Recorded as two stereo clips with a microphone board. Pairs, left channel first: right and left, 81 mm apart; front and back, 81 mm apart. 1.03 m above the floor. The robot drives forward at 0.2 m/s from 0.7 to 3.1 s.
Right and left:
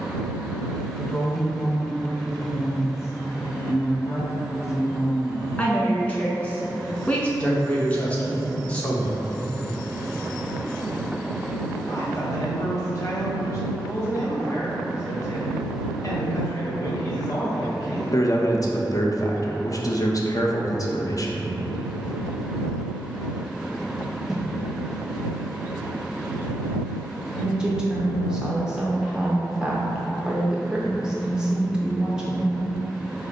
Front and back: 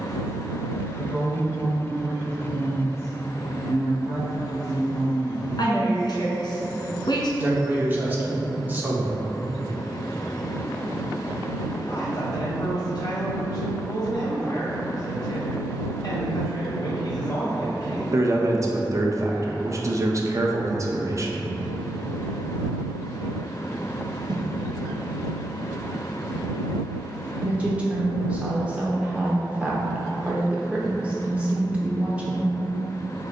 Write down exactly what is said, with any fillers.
I know your tricks. Please decorate your chest with soap. I thought the Emperor was the title in which rules an empire, said Tim. And the country of Winkies is only a king. There's evidence of a third factor, which deserves careful consideration. Midget turned, saw that someone had, in fact, parted the curtains, and seemed to be watching them.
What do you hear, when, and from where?
1.0 s a woman speaking: 115° right, 0.9 m; by 5.5 s 140° right, 1.1 m
5.6 s a woman speaking: 20° right, 0.9 m
7.4 s a man speaking: 145° right, 0.8 m
11.9 s a man speaking: 40° right, 1.0 m
18.1 s a man speaking: 135° right, 0.6 m
24.3 s a whoosh: straight behind, 0.7 m
27.4 s a woman speaking: 150° left, 0.5 m